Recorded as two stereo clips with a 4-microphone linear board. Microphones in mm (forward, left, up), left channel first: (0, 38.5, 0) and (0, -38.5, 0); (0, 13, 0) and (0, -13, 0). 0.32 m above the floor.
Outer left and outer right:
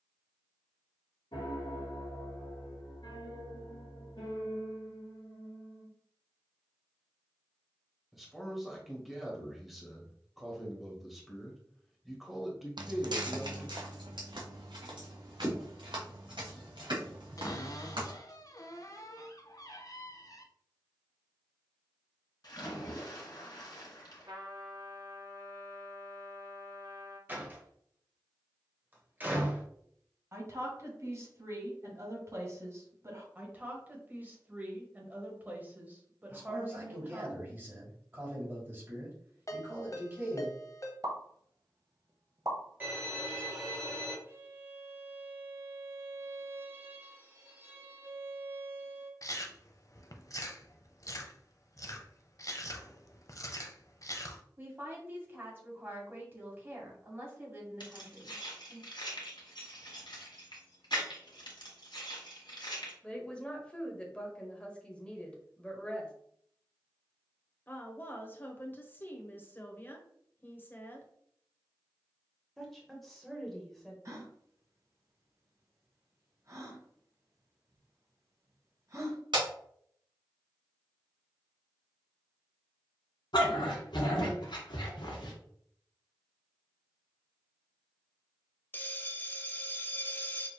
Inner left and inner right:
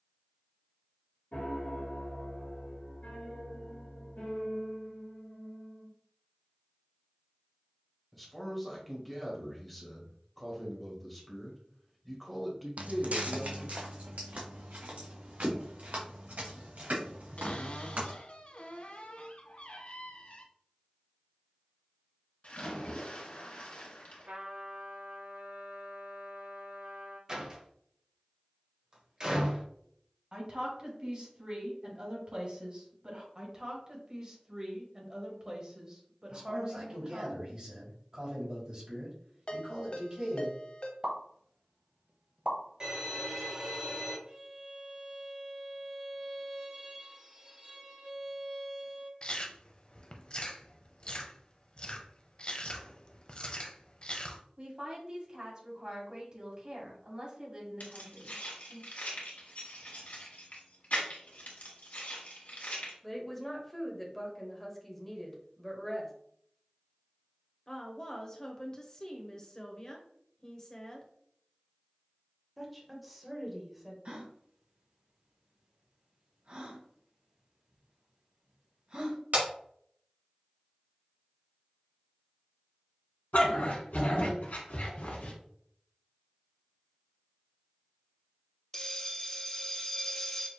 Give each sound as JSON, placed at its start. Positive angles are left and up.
{"t": 1.3, "sound": "a piano", "side_deg": 70, "distance_m": 1.7}
{"t": 8.1, "sound": "a man speaking", "side_deg": 0, "distance_m": 1.4}
{"t": 12.8, "sound": "footsteps", "side_deg": -65, "distance_m": 0.6}
{"t": 17.4, "sound": "a cupboard door", "side_deg": 50, "distance_m": 0.7}
{"t": 22.4, "sound": "a splash", "side_deg": 55, "distance_m": 1.6}
{"t": 24.3, "sound": "a trumpet", "side_deg": -70, "distance_m": 1.9}
{"t": 27.3, "sound": "a door slam", "side_deg": -25, "distance_m": 1.1}
{"t": 30.3, "sound": "a woman speaking", "side_deg": -40, "distance_m": 1.8}
{"t": 33.4, "sound": "a woman speaking", "side_deg": -25, "distance_m": 1.4}
{"t": 36.3, "sound": "a man speaking", "side_deg": -30, "distance_m": 2.5}
{"t": 39.5, "sound": "a ringtone", "side_deg": 40, "distance_m": 0.9}
{"t": 41.0, "sound": "a pop", "side_deg": -55, "distance_m": 1.0}
{"t": 42.8, "sound": "a violin", "side_deg": -25, "distance_m": 2.5}
{"t": 44.3, "sound": "a violin", "side_deg": -35, "distance_m": 0.9}
{"t": 49.2, "sound": "chewing", "side_deg": 45, "distance_m": 0.6}
{"t": 54.6, "sound": "a woman speaking", "side_deg": -30, "distance_m": 1.8}
{"t": 57.8, "sound": "keys jangling", "side_deg": 70, "distance_m": 1.6}
{"t": 63.0, "sound": "a woman speaking", "side_deg": 10, "distance_m": 1.1}
{"t": 67.7, "sound": "a woman speaking", "side_deg": 25, "distance_m": 0.9}
{"t": 72.6, "sound": "a woman speaking", "side_deg": 0, "distance_m": 1.1}
{"t": 74.0, "sound": "a gasp", "side_deg": -45, "distance_m": 1.7}
{"t": 79.3, "sound": "breaking glass", "side_deg": -75, "distance_m": 2.5}
{"t": 83.3, "sound": "a dog barking", "side_deg": 75, "distance_m": 1.3}
{"t": 88.7, "sound": "a bell", "side_deg": 25, "distance_m": 0.7}